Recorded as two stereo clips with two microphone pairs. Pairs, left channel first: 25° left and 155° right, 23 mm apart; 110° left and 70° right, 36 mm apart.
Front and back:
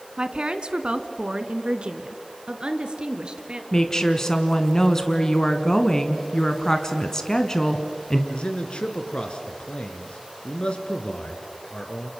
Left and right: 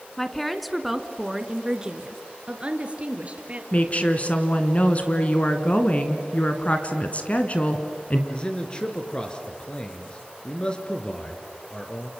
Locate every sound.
0.2 s a woman speaking: 175° right, 1.5 m; by 3.6 s 115° right, 2.5 m
3.7 s a woman speaking: 80° left, 2 m
8.3 s a man speaking: 50° left, 2.5 m